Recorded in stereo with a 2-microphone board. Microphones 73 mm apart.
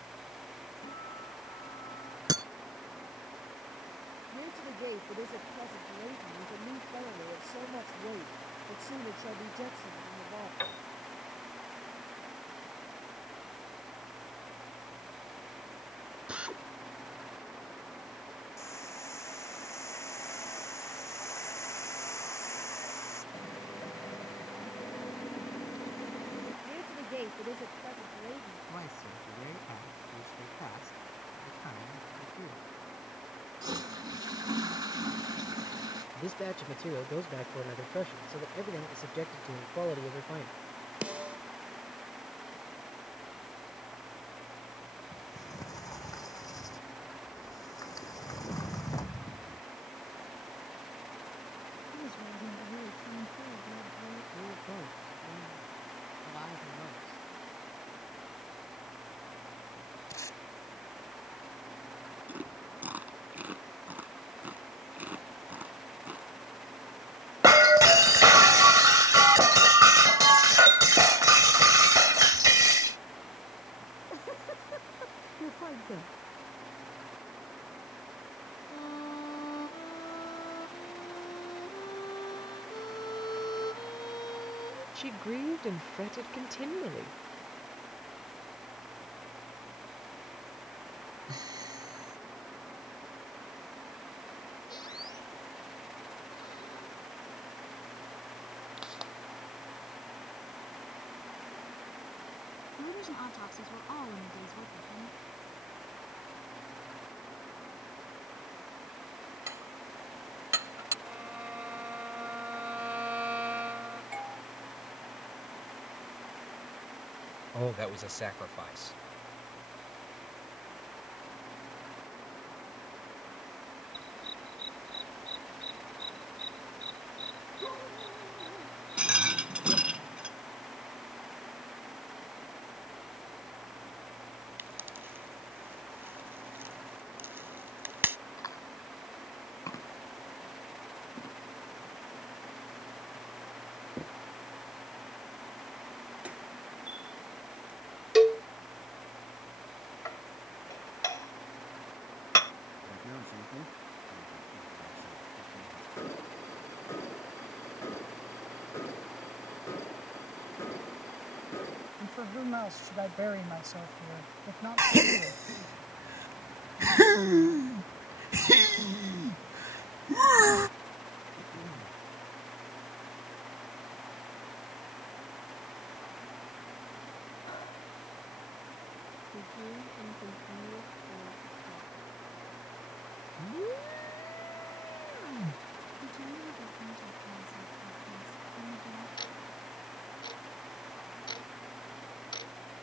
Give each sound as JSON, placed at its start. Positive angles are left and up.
{"t": 0.8, "sound": "a guitar", "side_deg": 85}
{"t": 2.3, "sound": "breaking glass", "side_deg": -65}
{"t": 4.3, "sound": "a woman speaking", "side_deg": -50}
{"t": 10.6, "sound": "a piano", "side_deg": 25}
{"t": 16.3, "sound": "a drill", "side_deg": -15}
{"t": 18.6, "sound": "hammering", "side_deg": 40}
{"t": 23.3, "sound": "a drill", "side_deg": 50}
{"t": 26.6, "sound": "a woman speaking", "side_deg": -20}
{"t": 28.7, "sound": "a man speaking", "side_deg": 40}
{"t": 33.6, "sound": "a toilet flushing", "side_deg": -70}
{"t": 36.1, "sound": "a man speaking", "side_deg": 15}
{"t": 41.0, "sound": "a snare drum", "side_deg": -20}
{"t": 45.1, "sound": "a sliding door", "side_deg": 55}
{"t": 51.9, "sound": "a woman speaking", "side_deg": 80}
{"t": 54.3, "sound": "a woman speaking", "side_deg": 15}
{"t": 60.1, "sound": "tape being pulled", "side_deg": 45}
{"t": 62.3, "sound": "chewing", "side_deg": -25}
{"t": 67.4, "sound": "breaking glass", "side_deg": -50}
{"t": 73.8, "sound": "a giggle", "side_deg": 35}
{"t": 78.7, "sound": "a violin", "side_deg": 65}
{"t": 85.0, "sound": "a woman speaking", "side_deg": -5}
{"t": 91.3, "sound": "breathing", "side_deg": -65}
{"t": 94.7, "sound": "a squeak", "side_deg": 70}
{"t": 98.8, "sound": "a pop", "side_deg": -10}
{"t": 102.8, "sound": "a woman speaking", "side_deg": 70}
{"t": 109.5, "sound": "dishes clattering", "side_deg": -40}
{"t": 111.0, "sound": "a violin", "side_deg": -25}
{"t": 114.1, "sound": "a doorbell", "side_deg": -15}
{"t": 117.5, "sound": "a man speaking", "side_deg": 0}
{"t": 123.9, "sound": "a dog barking", "side_deg": 15}
{"t": 129.0, "sound": "a rattle", "side_deg": -15}
{"t": 134.6, "sound": "a pop", "side_deg": -30}
{"t": 138.4, "sound": "chewing", "side_deg": 50}
{"t": 144.0, "sound": "a crack", "side_deg": -20}
{"t": 148.2, "sound": "a cowbell", "side_deg": -5}
{"t": 150.1, "sound": "dishes clattering", "side_deg": 45}
{"t": 152.8, "sound": "a man speaking", "side_deg": -30}
{"t": 156.0, "sound": "an alarm", "side_deg": 40}
{"t": 162.0, "sound": "a man speaking", "side_deg": -55}
{"t": 164.8, "sound": "a gasp", "side_deg": -40}
{"t": 171.4, "sound": "throat clearing", "side_deg": 70}
{"t": 177.4, "sound": "breathing", "side_deg": 75}
{"t": 179.3, "sound": "a woman speaking", "side_deg": 20}
{"t": 183.4, "sound": "a scream", "side_deg": 45}
{"t": 186.0, "sound": "a woman speaking", "side_deg": -65}
{"t": 189.2, "sound": "ticking", "side_deg": 90}